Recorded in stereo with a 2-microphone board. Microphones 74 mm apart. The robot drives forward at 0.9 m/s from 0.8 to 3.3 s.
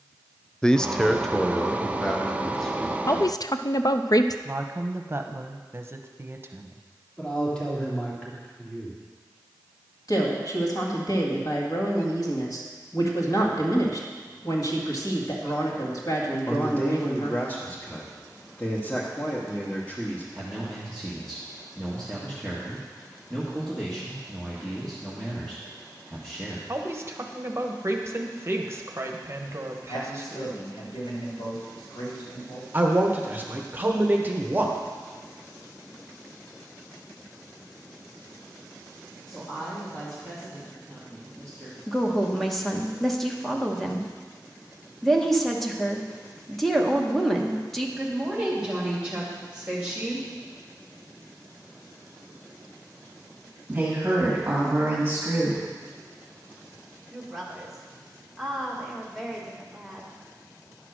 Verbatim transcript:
These territorial and boundaries Always talking about grapes. Markham the butler visits the attorney. But I'll tell him I've cooked for you. Still, she was haunted daily by a growing uneasiness, which was not diminished when she perceived that Veronica was gradually On the drawing day away when from the her. grass was cut, they had sat quietly in their trees. Have no antecedents, no established character, no cultivation, no ideas, no manners. Have shared. Always talking about grapes and figs, cried Pandora Patsy piously. Sterling had given him both grapes and gold. I want it as my culminating one. So I, the Vice President of the company, Mister Go home, my son, lest you follow them. Then he said to her, Dear old woman, do you... Good morning, Johnny Chuck, said she. They heard our whirring screw. Two brothers. Ah, they were very different lads.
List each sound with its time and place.
0.6 s a man speaking: 10° left (ahead or behind), 0.5 m; by 2.9 s centre (ahead or behind), 2.5 m
3.1 s a woman speaking: 45° left (ahead or behind), 0.6 m; by 4.3 s 55° left (ahead or behind), 0.5 m
4.5 s a woman speaking: 35° right (ahead or behind), 0.8 m
7.2 s a man speaking: 15° left (ahead or behind), 3 m
10.1 s a woman speaking: 55° left (ahead or behind), 2.0 m
16.5 s a man speaking: 25° left (ahead or behind), 1.2 m
20.4 s a man speaking: 10° left (ahead or behind), 1.6 m
26.7 s a woman speaking: 35° right (ahead or behind), 1.1 m
29.9 s a man speaking: 85° left, 3.5 m
32.7 s a man speaking: 25° right (ahead or behind), 1.1 m
39.3 s a woman speaking: 30° left (ahead or behind), 3 m
41.9 s a woman speaking: 5° left (ahead or behind), 1.1 m
48.0 s a woman speaking: 10° right (ahead or behind), 3 m
53.7 s a woman speaking: 25° right (ahead or behind), 1.9 m
57.1 s a woman speaking: centre (ahead or behind), 2.5 m